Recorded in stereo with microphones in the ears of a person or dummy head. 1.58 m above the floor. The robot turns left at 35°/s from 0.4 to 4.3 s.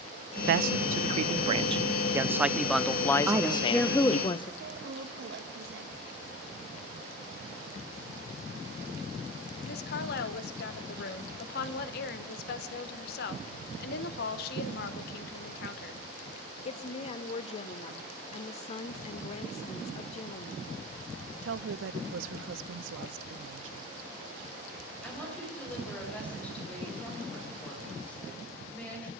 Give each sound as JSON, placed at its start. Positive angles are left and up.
{"t": 0.5, "sound": "a man speaking", "azimuth_deg": -105, "distance_m": 0.5}
{"t": 3.3, "sound": "a woman speaking", "azimuth_deg": -170, "distance_m": 0.6}
{"t": 4.6, "sound": "a woman speaking", "side_deg": -70, "distance_m": 2.5}
{"t": 9.7, "sound": "a woman speaking", "side_deg": 65, "distance_m": 1.5}
{"t": 16.6, "sound": "a woman speaking", "side_deg": 40, "distance_m": 1.0}
{"t": 21.4, "sound": "a woman speaking", "side_deg": -80, "distance_m": 0.9}
{"t": 25.0, "sound": "a woman speaking", "side_deg": 10, "distance_m": 9.0}